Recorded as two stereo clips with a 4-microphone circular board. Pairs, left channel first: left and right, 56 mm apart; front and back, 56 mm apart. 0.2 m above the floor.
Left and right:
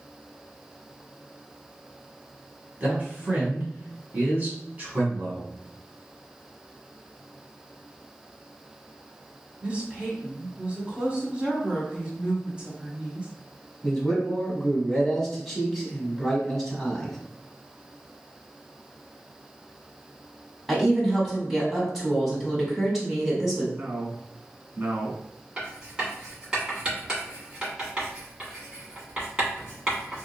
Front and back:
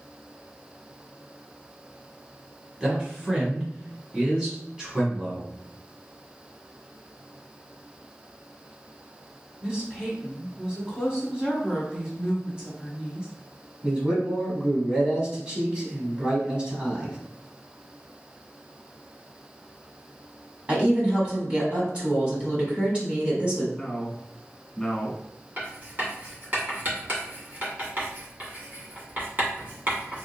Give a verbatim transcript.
That friend is Twemlow. Miss Peyton was a close observer of these movements of her niece. Miss Whitmore grew red as to cheeks and bright as to eyes. I even helped him get up tools until it occurred to me that this was... No. No.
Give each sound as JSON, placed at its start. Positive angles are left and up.
{"t": 2.8, "sound": "a man speaking", "azimuth_deg": -115, "distance_m": 1.5}
{"t": 9.6, "sound": "a woman speaking", "azimuth_deg": -130, "distance_m": 1.5}
{"t": 13.8, "sound": "a man speaking", "azimuth_deg": 160, "distance_m": 1.2}
{"t": 20.7, "sound": "a woman speaking", "azimuth_deg": 175, "distance_m": 1.5}
{"t": 23.8, "sound": "a man speaking", "azimuth_deg": -85, "distance_m": 1.5}
{"t": 25.6, "sound": "writing", "azimuth_deg": -155, "distance_m": 1.6}